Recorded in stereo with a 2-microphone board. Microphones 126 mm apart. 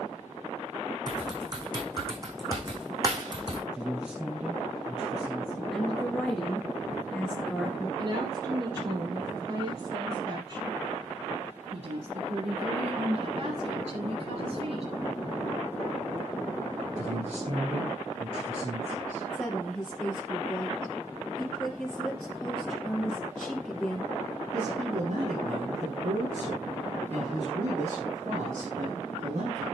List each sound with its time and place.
1.1 s typing on a keyboard: 35° right (ahead or behind), 3 m
3.7 s a man speaking: 5° right (ahead or behind), 3 m
5.7 s a woman speaking: 5° left (ahead or behind), 2.5 m
8.0 s a woman speaking: 35° right (ahead or behind), 4 m
11.7 s a woman speaking: 55° right (ahead or behind), 2.5 m
17.0 s a man speaking: 60° right (ahead or behind), 2 m
19.3 s a woman speaking: 5° left (ahead or behind), 3 m
24.5 s a man speaking: 70° right (ahead or behind), 5.5 m